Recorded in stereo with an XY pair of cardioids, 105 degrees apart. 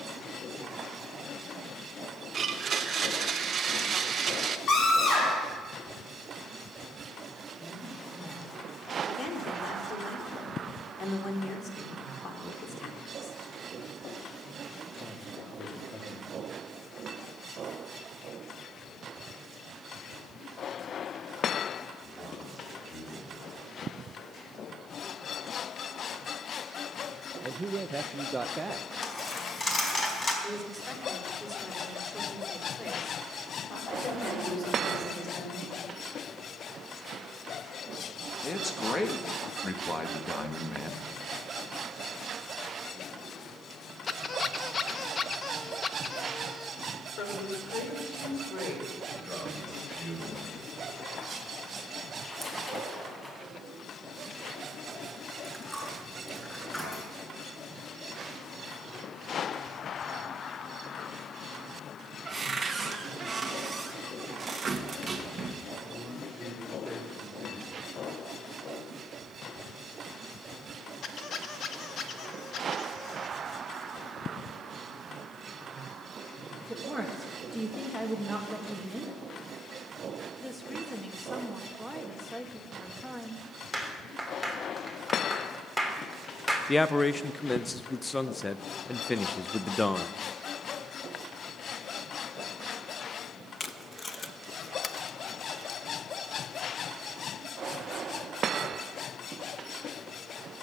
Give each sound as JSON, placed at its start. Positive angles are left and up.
{"t": 2.3, "sound": "a blender", "azimuth_deg": -50, "distance_m": 1.1}
{"t": 4.7, "sound": "a scream", "azimuth_deg": 55, "distance_m": 8.0}
{"t": 7.6, "sound": "a woman speaking", "azimuth_deg": 30, "distance_m": 5.5}
{"t": 9.1, "sound": "a woman speaking", "azimuth_deg": 50, "distance_m": 3.0}
{"t": 15.0, "sound": "a man speaking", "azimuth_deg": 35, "distance_m": 3.5}
{"t": 22.0, "sound": "a man speaking", "azimuth_deg": 10, "distance_m": 9.0}
{"t": 27.4, "sound": "a man speaking", "azimuth_deg": -25, "distance_m": 0.6}
{"t": 29.0, "sound": "a dropped coin", "azimuth_deg": 30, "distance_m": 4.5}
{"t": 30.4, "sound": "a woman speaking", "azimuth_deg": 0, "distance_m": 4.5}
{"t": 33.7, "sound": "a woman speaking", "azimuth_deg": 60, "distance_m": 8.0}
{"t": 38.4, "sound": "a man speaking", "azimuth_deg": 25, "distance_m": 1.7}
{"t": 44.1, "sound": "a squeak", "azimuth_deg": 35, "distance_m": 0.8}
{"t": 47.2, "sound": "a woman speaking", "azimuth_deg": 70, "distance_m": 4.5}
{"t": 49.1, "sound": "a man speaking", "azimuth_deg": 20, "distance_m": 7.0}
{"t": 52.2, "sound": "a splash", "azimuth_deg": 20, "distance_m": 4.5}
{"t": 55.4, "sound": "a dropped coin", "azimuth_deg": -5, "distance_m": 7.0}
{"t": 62.2, "sound": "a cupboard door", "azimuth_deg": -35, "distance_m": 1.6}
{"t": 65.8, "sound": "a man speaking", "azimuth_deg": 0, "distance_m": 4.5}
{"t": 71.0, "sound": "a squeak", "azimuth_deg": 55, "distance_m": 1.4}
{"t": 76.6, "sound": "a woman speaking", "azimuth_deg": -5, "distance_m": 2.0}
{"t": 80.4, "sound": "a woman speaking", "azimuth_deg": 0, "distance_m": 2.0}
{"t": 83.7, "sound": "a clap", "azimuth_deg": 5, "distance_m": 3.0}
{"t": 86.7, "sound": "a man speaking", "azimuth_deg": 15, "distance_m": 0.6}
{"t": 93.6, "sound": "tape being pulled", "azimuth_deg": 35, "distance_m": 1.0}